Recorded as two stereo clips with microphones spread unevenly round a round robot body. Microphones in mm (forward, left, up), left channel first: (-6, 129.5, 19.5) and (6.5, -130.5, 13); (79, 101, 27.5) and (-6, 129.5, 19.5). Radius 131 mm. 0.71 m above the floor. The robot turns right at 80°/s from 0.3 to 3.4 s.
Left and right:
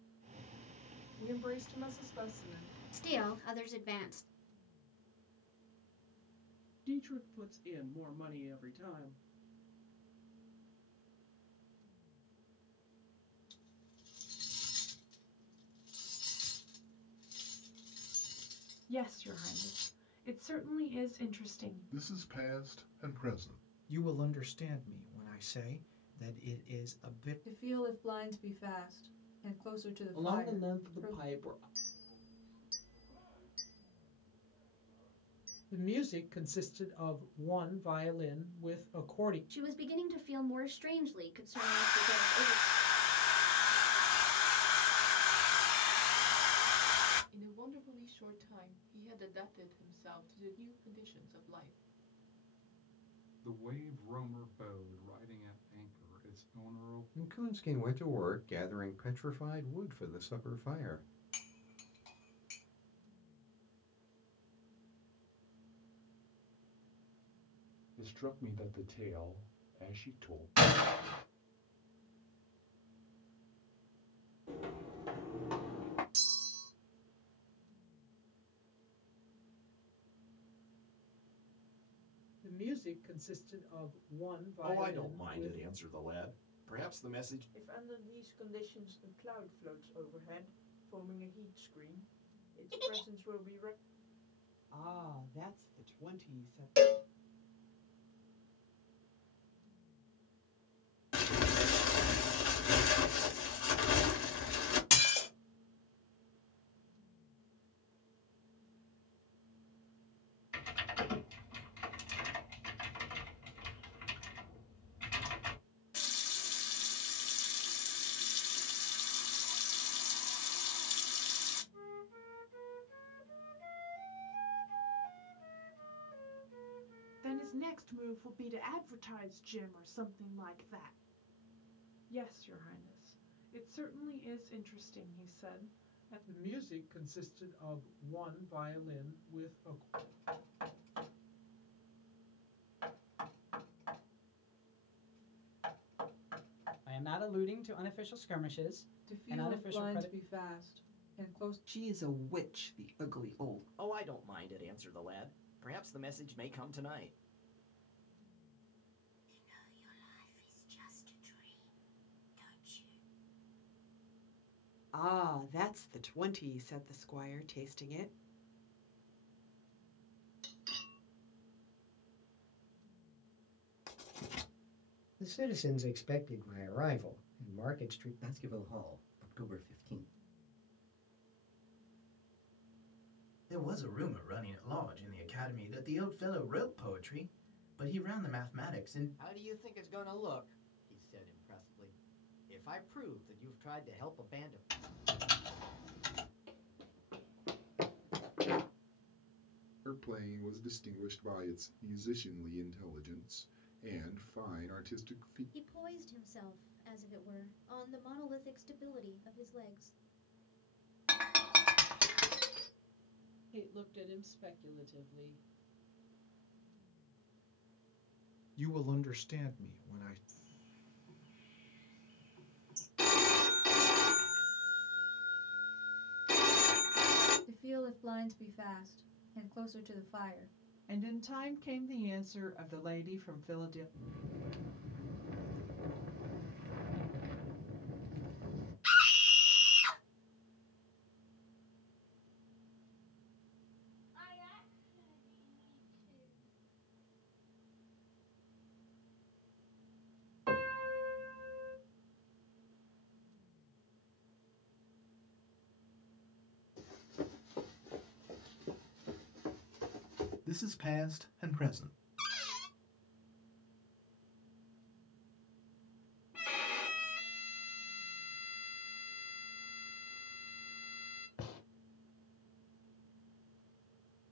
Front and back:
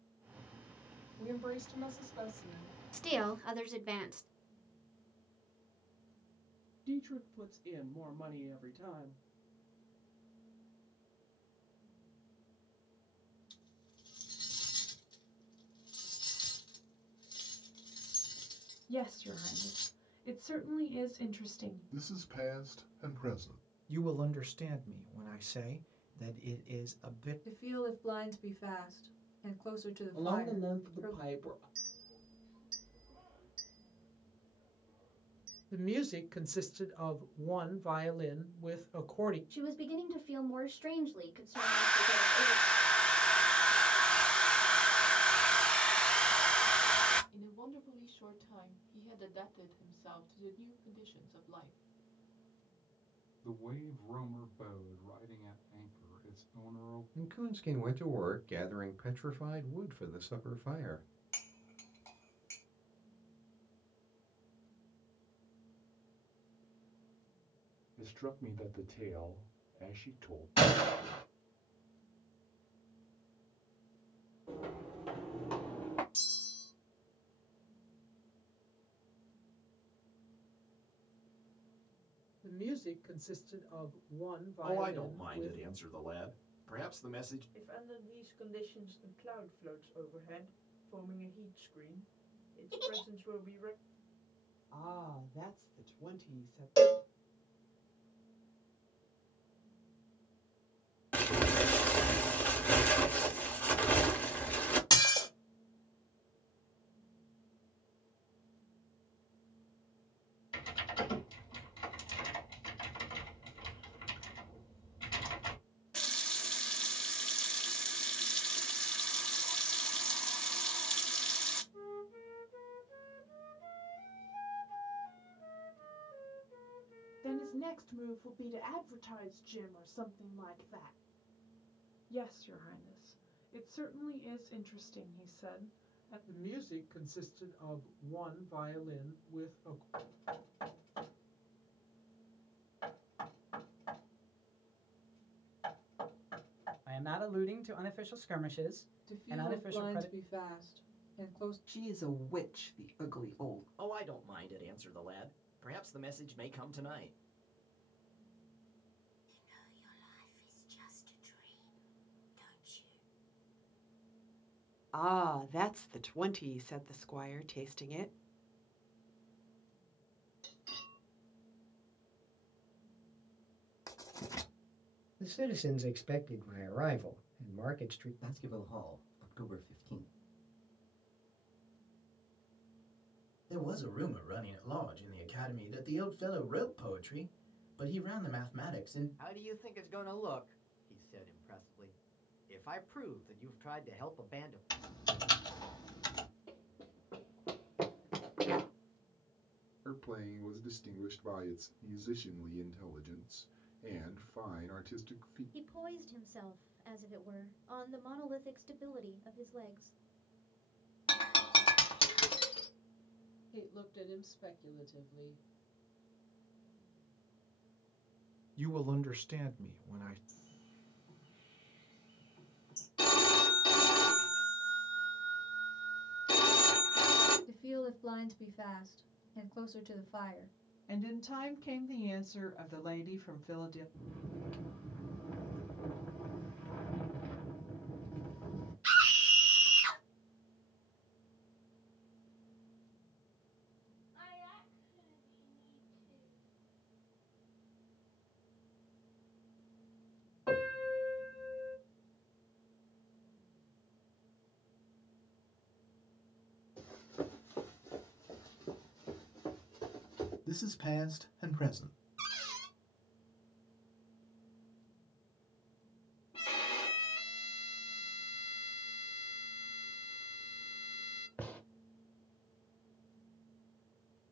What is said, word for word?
We embraced him as a specimen. Still, others advanced. Dietrich puts in more money every time. Yes, Your Highness. It certainly is interesting. This is past and present. You will understand me when I say that it is a bit... To feel if blinds be fast and closer to the Along fire. Along the length of the pipe or... The music consisted of one violin with accordion. She was beginning to feel more strangely concerning In a wonderfully short time, he had adapted himself to the new conditions of life. The wave roamer bowed, riding at anchor, its owner... And Coonskin went to work gathering petrified wood for the supper fire. It struck me that the tale, as she told... The music consisted of one violin... Oh, I don't mind with... it, answered the lad. Perhaps the message... If under these conditions a cloud floats overhead, forming a heat screen, its presence will be... Rec ah, that's the twenty... Then his next move will be to advertise Jim or something like that. Yes, Your Highness. It certainly is interesting, he said. And the music consisted of one violin with a... I am not alluding to unofficial skirmishes. To feel and unofficial blind to be fast and close... She is a witch, the ugly old... Oh, I don't mind it, answered the lad. Perhaps the message may come tonight. You know your life is just a dream, don't you? Ah, that's the twenty, said the squire, tasting it. The citizens expected my arrival, and Market Street... Baskerville Hall, October fifteenth. There was a rumor running at large in the academy that the old fellow wrote poetry, but he ran the mathematics and... How do you think it's going to look? He said impressively. If I prove that you've tried to help a band of... Her playing was distinguished by its musicianly intelligence and fine artistic feat. He poised himself, as if it were, on the monolithic stability of his legs. Kate looked at him speculatively. You will understand me when I... To feel if blinds be fast and closer to the fire. And in time came the answer of the lady from Philadelphia. This is past and present.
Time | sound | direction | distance
1.2 | a woman speaking | 110° left | 1.5 m
2.9 | a woman speaking | 65° left | 0.7 m
6.9 | a woman speaking | 160° right | 1.5 m
13.5 | cutlery clinking | 20° left | 0.7 m
18.9 | a woman speaking | straight ahead | 1.8 m
21.9 | a man speaking | 165° right | 1.4 m
23.9 | a man speaking | 110° left | 0.6 m
27.4 | a woman speaking | 20° left | 1.2 m
30.1 | a woman speaking | 140° right | 1.1 m
31.8 | a clink | 155° right | 0.9 m
35.7 | a woman speaking | 100° left | 0.7 m
39.5 | a woman speaking | 135° right | 0.9 m
41.5 | a hair dryer | 65° left | 0.5 m
47.3 | a woman speaking | 35° right | 1.0 m
53.4 | a man speaking | 55° right | 1.1 m
57.1 | a man speaking | 165° left | 0.6 m
61.3 | cutlery clinking | 45° left | 1.1 m
68.0 | a man speaking | 155° right | 0.9 m
70.6 | a gunshot | 50° right | 1.2 m
74.5 | footsteps | 130° right | 0.8 m
76.1 | a bell | 50° right | 0.6 m
82.4 | a woman speaking | 40° right | 1.2 m
84.6 | a man speaking | 105° right | 1.1 m
87.5 | a woman speaking | 150° right | 0.9 m
92.7 | a giggle | 5° left | 1.7 m
94.7 | a woman speaking | 35° right | 1.4 m
96.8 | a cowbell | 50° right | 1.2 m
101.1 | crumpling | 55° left | 1.0 m
104.9 | dishes clattering | 30° left | 0.8 m
110.5 | typing on a keyboard | 5° right | 1.7 m
115.9 | a running tap | 65° left | 0.9 m
121.7 | a flute | 70° right | 0.9 m
127.2 | a woman speaking | 75° right | 0.9 m
132.1 | a woman speaking | 15° left | 0.8 m
136.3 | a woman speaking | 15° right | 1.3 m
139.9 | knocking | 75° right | 1.5 m
146.9 | a man speaking | 140° left | 0.7 m
149.1 | a woman speaking | 10° right | 1.3 m
151.7 | a woman speaking | 65° right | 0.7 m
153.8 | a man speaking | 160° right | 0.6 m
159.3 | whispering | 20° right | 1.3 m
164.9 | a woman speaking | 60° left | 0.6 m
170.4 | cutlery clinking | 130° right | 0.6 m
173.9 | writing | 30° left | 0.7 m
175.2 | a man speaking | 150° left | 0.8 m
178.2 | a man speaking | 35° right | 0.8 m
183.5 | a man speaking | 5° left | 1.6 m
189.2 | a man speaking | 40° left | 0.8 m
194.7 | typing on a keyboard | 20° left | 0.6 m
196.5 | running footsteps | 80° right | 1.2 m
199.8 | a man speaking | 135° right | 0.8 m
205.5 | a woman speaking | 115° left | 0.6 m
211.1 | breaking glass | 5° right | 0.7 m
213.5 | a woman speaking | 35° right | 0.7 m
218.6 | a man speaking | 110° left | 0.5 m
220.3 | a bird | 25° right | 1.3 m
223.0 | a phone ringing | 5° left | 1.4 m
227.5 | a woman speaking | 15° right | 1.0 m
230.9 | a woman speaking | 20° right | 0.7 m
233.9 | snoring | 75° right | 0.5 m
238.8 | a scream | 165° right | 0.9 m
244.1 | a child speaking | 70° right | 1.2 m
250.5 | a piano | 100° right | 1.3 m
256.8 | running footsteps | 55° left | 1.3 m
260.5 | a man speaking | 5° right | 0.8 m
262.2 | a cupboard door | 170° right | 0.6 m
266.3 | a violin | straight ahead | 0.9 m
271.4 | a gunshot | 55° left | 1.0 m